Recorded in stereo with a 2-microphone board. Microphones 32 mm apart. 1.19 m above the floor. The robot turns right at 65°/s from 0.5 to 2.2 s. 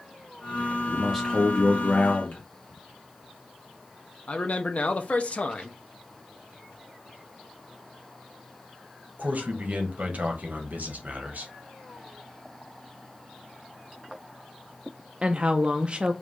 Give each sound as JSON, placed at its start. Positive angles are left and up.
{"t": 0.9, "sound": "a man speaking", "azimuth_deg": -20, "distance_m": 1.0}
{"t": 4.3, "sound": "a man speaking", "side_deg": 45, "distance_m": 0.8}
{"t": 9.2, "sound": "a man speaking", "side_deg": -60, "distance_m": 1.4}
{"t": 15.2, "sound": "a woman speaking", "side_deg": -35, "distance_m": 0.6}